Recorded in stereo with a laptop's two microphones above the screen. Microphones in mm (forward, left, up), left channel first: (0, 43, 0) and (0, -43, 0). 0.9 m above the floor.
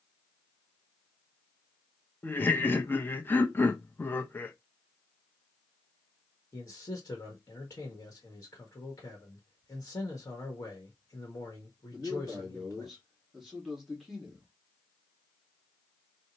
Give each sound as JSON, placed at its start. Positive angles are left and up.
{"t": 2.2, "sound": "laughter", "side_deg": 20, "distance_m": 0.6}
{"t": 6.5, "sound": "a man speaking", "side_deg": 30, "distance_m": 1.2}
{"t": 11.9, "sound": "a man speaking", "side_deg": -5, "distance_m": 1.5}